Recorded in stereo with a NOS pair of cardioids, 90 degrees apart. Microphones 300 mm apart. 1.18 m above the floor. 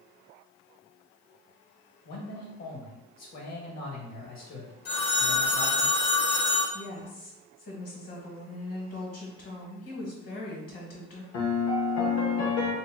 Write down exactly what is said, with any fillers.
One minute only, swaying and nodding there I stood. Yes, said Missus Evelyn in an indulgent tone. He was very attentive to her.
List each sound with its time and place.
2.0 s a man speaking: 65° left, 1.5 m
4.8 s a phone ringing: 55° left, 1.7 m
6.7 s a woman speaking: 60° left, 1.5 m
11.3 s a piano: 65° left, 1.0 m